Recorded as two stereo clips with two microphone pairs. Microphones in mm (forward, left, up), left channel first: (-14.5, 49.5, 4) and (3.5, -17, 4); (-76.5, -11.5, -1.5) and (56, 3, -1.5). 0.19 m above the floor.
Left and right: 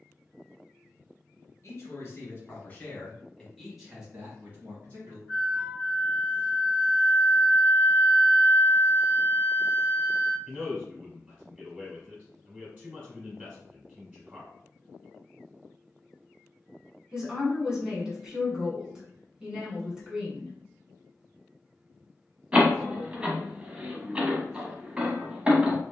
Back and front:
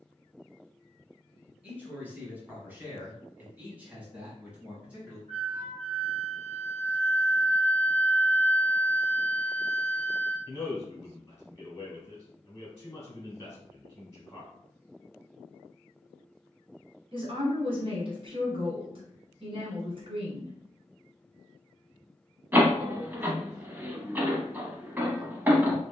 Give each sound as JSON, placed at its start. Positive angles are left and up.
{"t": 1.6, "sound": "a man speaking", "azimuth_deg": 80, "distance_m": 1.6}
{"t": 5.3, "sound": "a flute", "azimuth_deg": 25, "distance_m": 1.6}
{"t": 10.5, "sound": "a man speaking", "azimuth_deg": -130, "distance_m": 1.5}
{"t": 17.1, "sound": "a woman speaking", "azimuth_deg": 5, "distance_m": 1.4}
{"t": 22.5, "sound": "a door slam", "azimuth_deg": -35, "distance_m": 0.7}